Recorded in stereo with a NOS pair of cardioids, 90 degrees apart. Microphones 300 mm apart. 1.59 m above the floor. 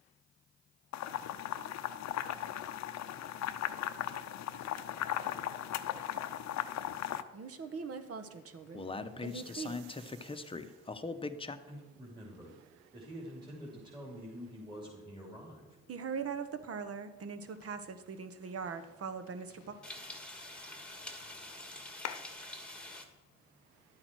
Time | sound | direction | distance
0.9 | boiling | 65° left | 0.7 m
7.3 | a woman speaking | 55° right | 1.1 m
8.7 | a man speaking | 20° left | 0.9 m
11.7 | a man speaking | 15° right | 3 m
15.9 | a woman speaking | 50° right | 1.1 m
19.8 | frying | 5° left | 1.6 m
22.1 | a clap | 55° left | 0.9 m